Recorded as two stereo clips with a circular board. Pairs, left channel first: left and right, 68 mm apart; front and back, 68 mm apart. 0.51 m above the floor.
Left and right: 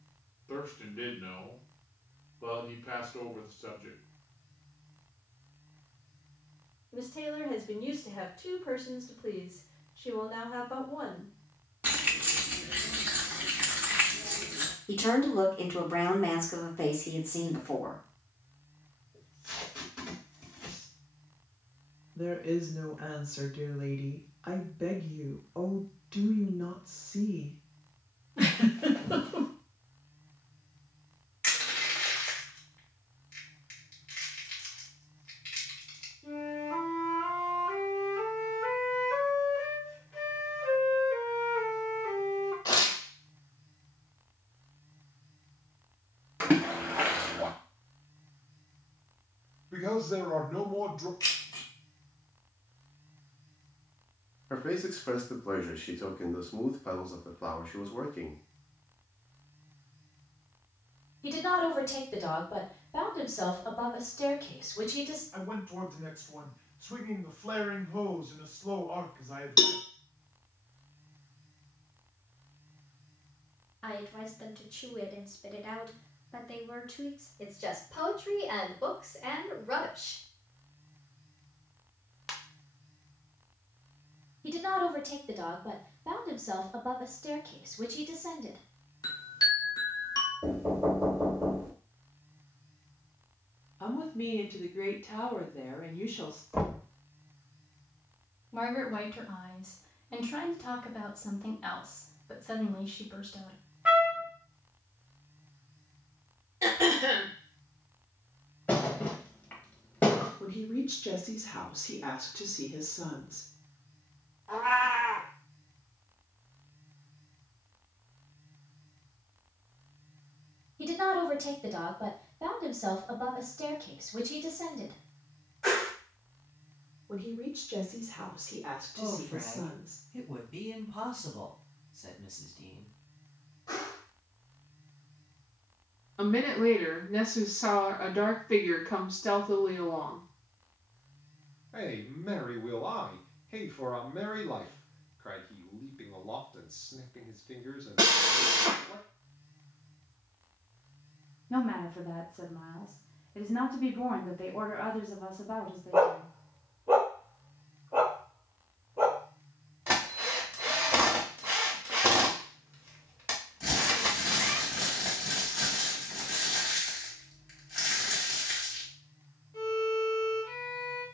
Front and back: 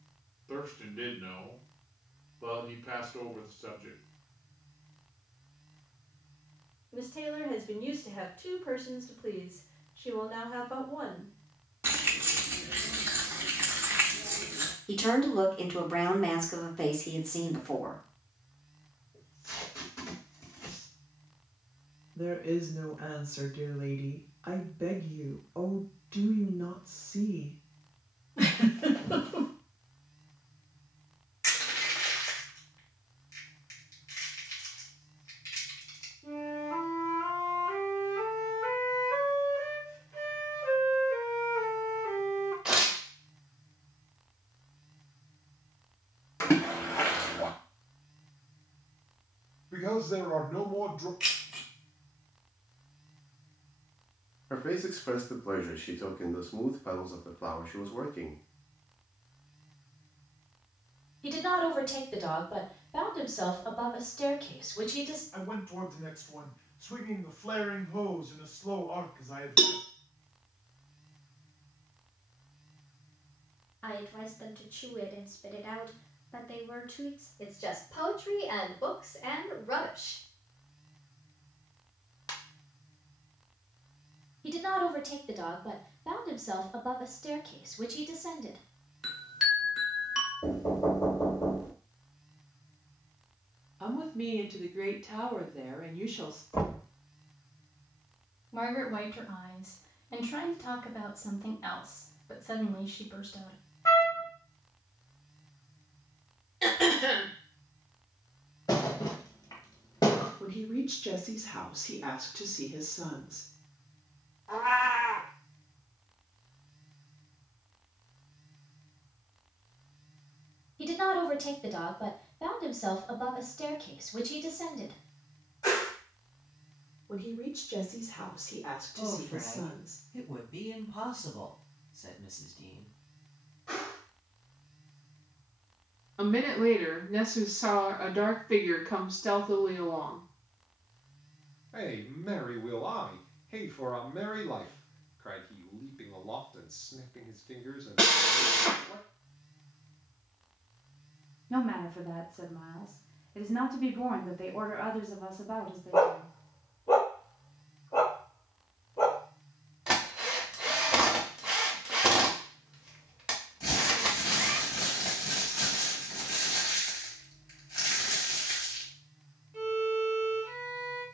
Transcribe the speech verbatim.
Thurston did know, but he passed over the subject. Miss Taylor has been used to have two persons to please. She will now have but one. He turned to look into a brown mask of a face he had seen before. There is no answer, dear lady. I beg you, oh, do you not see? Because there are no more dro- Her face expressed the pleasure she took in the smooth petals of the flower she was working. He did not overtake the dog, but found himself above a staircase, which he just... I went toward the next one, swinging the flaring hose in a slow arc as I advanced. I advised them to chew it and spit it out, but they were too excited. It's just poetry and books and rubbish. He did not overtake the dog, but found himself above a staircase, which he descended. Come with me into the great tower there, and you shall... Margaret wiped her eyes and tried to talk about something else, but suddenly she burst out. When he reached Jesse's house, he asked to see his sons. He did not overtake the dog, but found himself above a staircase, which he descended. When he reached Jesse's house, he asked to oh, see Fred, his sons. It would be impossible, said Missus Dean. A minute later, Nessus saw a dark figure come stealthily along. Hey, merry will I! Hey for a merry life! Cried he, leaping aloft and snapping his fingers and... What? No matter for that, said Miles. It is not to be borne that they order others of us about as they do.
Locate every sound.
0.5 s a man speaking: 85° left, 1.0 m
6.9 s a woman speaking: 55° left, 1.5 m
11.8 s keys jangling: 140° right, 0.5 m
14.9 s a woman speaking: 75° left, 0.9 m
19.1 s tape being pulled: 20° right, 1.8 m
22.1 s a woman speaking: 160° right, 0.8 m
28.4 s a giggle: 25° right, 1.7 m
31.4 s crushing: 20° left, 1.1 m
36.2 s a flute: 5° left, 1.2 m
42.6 s tearing paper: 100° left, 0.7 m
46.4 s a splash: 35° right, 0.9 m
49.7 s a man speaking: 5° right, 1.3 m
51.2 s keys jangling: 95° left, 0.8 m
54.5 s a man speaking: 35° left, 0.7 m
61.2 s a woman speaking: 75° left, 1.7 m
65.3 s a man speaking: 45° right, 1.6 m
69.6 s a cowbell: 75° left, 1.4 m
73.8 s a woman speaking: 25° left, 1.0 m
77.4 s a woman speaking: straight ahead, 1.8 m
82.3 s a ringtone: 5° right, 0.6 m
84.4 s a woman speaking: 95° right, 0.7 m
89.0 s a chime: 90° left, 0.9 m
90.4 s knocking: 20° right, 1.2 m
93.8 s a woman speaking: 105° left, 0.8 m
96.5 s knocking: 5° right, 1.4 m
98.5 s a woman speaking: 10° left, 1.7 m
103.8 s a trumpet: 20° right, 0.6 m
106.6 s throat clearing: 85° right, 0.7 m
108.7 s a thud: 20° left, 0.7 m
110.4 s a woman speaking: 105° left, 0.9 m
114.5 s a cat meowing: 20° left, 1.6 m
120.8 s a woman speaking: 75° right, 1.2 m
125.6 s a whoosh: 5° left, 2.0 m
127.1 s a woman speaking: 40° right, 1.2 m
129.0 s a man speaking: 5° left, 2 m
133.7 s a whoosh: 80° left, 1.1 m
136.2 s a woman speaking: 125° left, 0.7 m
141.7 s a man speaking: 55° left, 0.7 m
148.0 s a drill: 75° right, 0.9 m
151.5 s a woman speaking: 85° left, 0.7 m
155.9 s a dog barking: 35° right, 0.6 m
159.9 s a drill: 110° right, 0.8 m
163.6 s crumpling: 5° left, 2.0 m
169.5 s a violin: 110° left, 0.7 m